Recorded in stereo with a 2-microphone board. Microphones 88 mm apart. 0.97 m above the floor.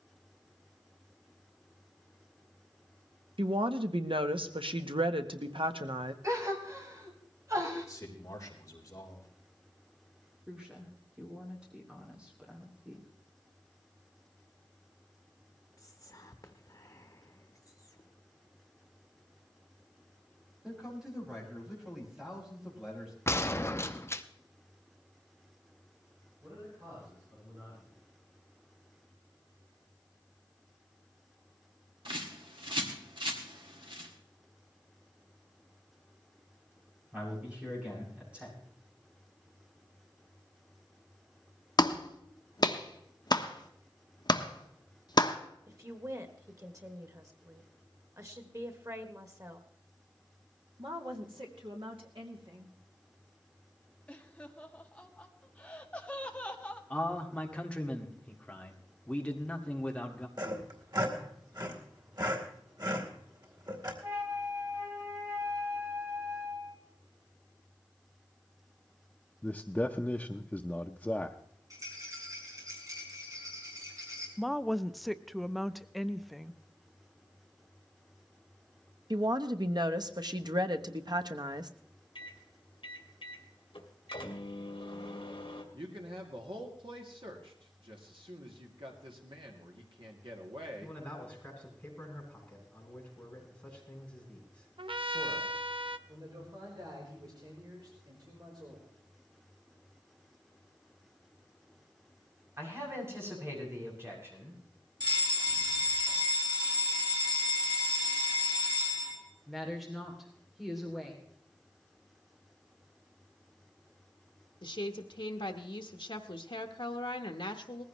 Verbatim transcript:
He wanted to be noticed, but she dreaded to be patronized. City Marshal was resolved. Rusha, you wanted to be honest, but I'm a thief. There come to the writer literally thousands of letters. What are the causes of monotony? I will be here again at ten. If you went, he continued huskily, I should be afraid myself. Ma wasn't sick to amount to anything. Ah, my countrymen, he cried, we did nothing without God. This definition is not exact. Ma wasn't sick to amount to anything. He wanted to be noticed, but she dreaded to be patronized. You can have the whole place searched, just as soon as you've got this man where he can't get away. Went about with scraps of paper in her pocket, on which were written such things as these. Four. When the Dauphin died, he was ten years and two months old. I have anticipated the objection. Matters not. He is away. The shades obtained by the use of Scheffler's hair colorine are natural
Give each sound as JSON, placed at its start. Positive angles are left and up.
{"t": 3.4, "sound": "a woman speaking", "side_deg": -75, "distance_m": 1.0}
{"t": 6.2, "sound": "a gasp", "side_deg": -35, "distance_m": 2.0}
{"t": 7.8, "sound": "a man speaking", "side_deg": 40, "distance_m": 3.5}
{"t": 10.5, "sound": "a woman speaking", "side_deg": -10, "distance_m": 2.5}
{"t": 15.8, "sound": "whispering", "side_deg": 50, "distance_m": 0.9}
{"t": 20.6, "sound": "a man speaking", "side_deg": -5, "distance_m": 5.5}
{"t": 23.3, "sound": "a gunshot", "side_deg": 30, "distance_m": 0.7}
{"t": 26.4, "sound": "a man speaking", "side_deg": -35, "distance_m": 9.0}
{"t": 32.0, "sound": "a bird", "side_deg": -65, "distance_m": 2.0}
{"t": 37.1, "sound": "a man speaking", "side_deg": -15, "distance_m": 8.0}
{"t": 41.8, "sound": "a clap", "side_deg": 50, "distance_m": 1.1}
{"t": 45.7, "sound": "a woman speaking", "side_deg": -35, "distance_m": 1.6}
{"t": 50.8, "sound": "a woman speaking", "side_deg": -70, "distance_m": 2.5}
{"t": 54.1, "sound": "laughter", "side_deg": 15, "distance_m": 1.7}
{"t": 56.9, "sound": "a man speaking", "side_deg": 15, "distance_m": 2.0}
{"t": 60.4, "sound": "sawing", "side_deg": -50, "distance_m": 2.0}
{"t": 64.0, "sound": "a flute", "side_deg": -25, "distance_m": 2.0}
{"t": 69.4, "sound": "a man speaking", "side_deg": 15, "distance_m": 0.6}
{"t": 71.7, "sound": "a rattle", "side_deg": -40, "distance_m": 4.5}
{"t": 74.4, "sound": "a woman speaking", "side_deg": 0, "distance_m": 0.6}
{"t": 79.1, "sound": "a woman speaking", "side_deg": -50, "distance_m": 0.8}
{"t": 82.2, "sound": "a microwave", "side_deg": 75, "distance_m": 2.5}
{"t": 85.7, "sound": "a man speaking", "side_deg": -70, "distance_m": 2.0}
{"t": 90.8, "sound": "a man speaking", "side_deg": 15, "distance_m": 7.5}
{"t": 94.8, "sound": "a trumpet", "side_deg": -70, "distance_m": 0.6}
{"t": 96.1, "sound": "a man speaking", "side_deg": -50, "distance_m": 4.0}
{"t": 102.6, "sound": "a man speaking", "side_deg": -30, "distance_m": 6.5}
{"t": 105.0, "sound": "a fire alarm", "side_deg": -60, "distance_m": 3.0}
{"t": 109.5, "sound": "a woman speaking", "side_deg": 0, "distance_m": 2.5}
{"t": 114.6, "sound": "a woman speaking", "side_deg": 70, "distance_m": 1.0}